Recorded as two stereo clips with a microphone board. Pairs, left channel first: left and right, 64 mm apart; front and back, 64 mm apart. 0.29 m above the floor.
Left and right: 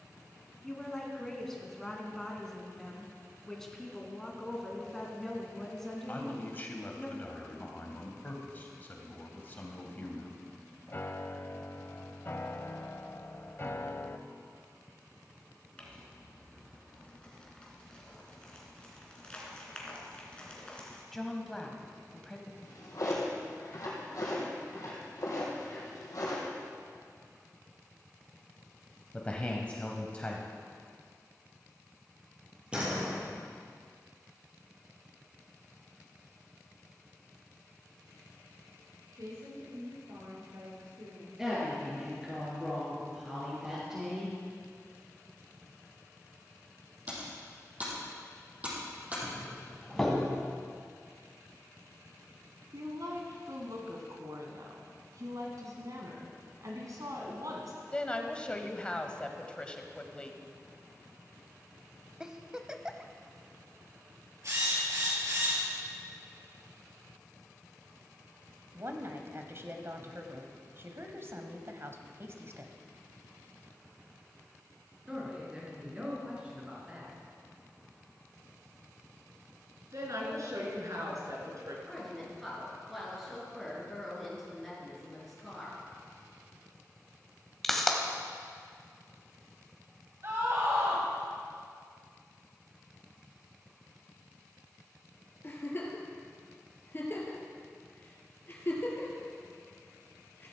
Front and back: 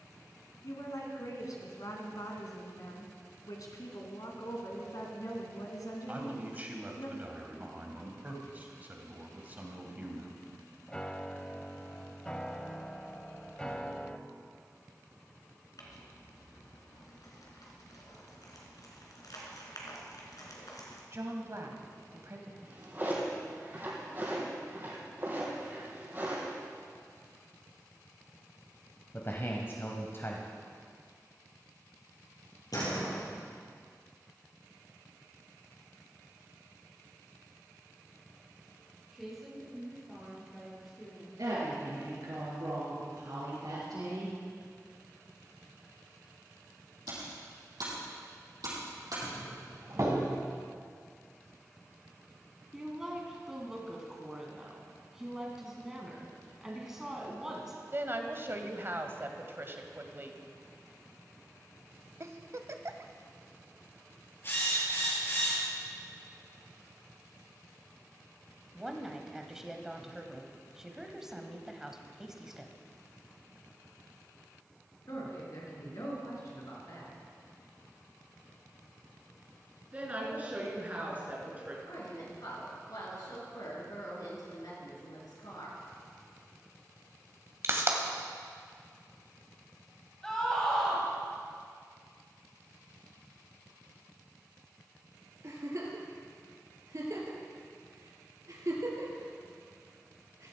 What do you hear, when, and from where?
0.6 s a woman speaking: 10° left, 2.5 m
6.1 s a man speaking: 130° left, 1.9 m
10.9 s a piano: 70° left, 0.7 m
15.8 s crumpling: 15° left, 3 m
21.1 s a woman speaking: 175° left, 1.9 m
22.5 s a drawer: 120° left, 3.5 m
29.1 s a man speaking: 30° left, 1.3 m
32.7 s a door slam: 15° right, 6.5 m
39.1 s a woman speaking: 90° right, 6 m
41.4 s a woman speaking: 170° right, 5.5 m
47.1 s typing on a keyboard: 155° right, 5.5 m
49.2 s a doorbell: 175° left, 3 m
52.7 s a woman speaking: 100° right, 2.0 m
57.9 s a woman speaking: 155° left, 1.3 m
62.2 s a giggle: 165° right, 0.8 m
64.4 s a drill: 50° right, 4.5 m
68.7 s a woman speaking: 100° right, 1.4 m
75.1 s a man speaking: 20° right, 4.5 m
79.9 s a woman speaking: 115° right, 3.5 m
81.9 s a woman speaking: 5° left, 4.5 m
87.6 s a pop: 175° left, 1.7 m
90.2 s a scream: 75° right, 2 m
95.4 s a giggle: 145° left, 2.5 m